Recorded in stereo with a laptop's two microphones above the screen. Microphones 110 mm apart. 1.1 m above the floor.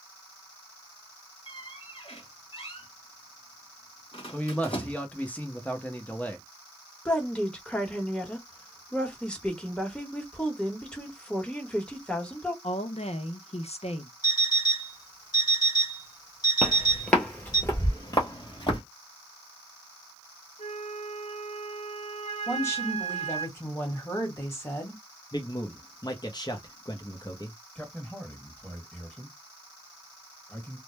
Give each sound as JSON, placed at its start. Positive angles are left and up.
{"t": 1.5, "sound": "a squeak", "side_deg": 55, "distance_m": 1.2}
{"t": 4.3, "sound": "a man speaking", "side_deg": 10, "distance_m": 0.6}
{"t": 7.0, "sound": "a woman speaking", "side_deg": 10, "distance_m": 1.0}
{"t": 12.6, "sound": "a woman speaking", "side_deg": 65, "distance_m": 0.6}
{"t": 14.2, "sound": "an alarm clock", "side_deg": 35, "distance_m": 0.8}
{"t": 16.6, "sound": "footsteps", "side_deg": -5, "distance_m": 1.2}
{"t": 20.6, "sound": "a flute", "side_deg": 80, "distance_m": 0.9}
{"t": 22.5, "sound": "a woman speaking", "side_deg": 20, "distance_m": 1.3}
{"t": 25.3, "sound": "a man speaking", "side_deg": 35, "distance_m": 0.7}
{"t": 27.8, "sound": "a man speaking", "side_deg": 15, "distance_m": 1.5}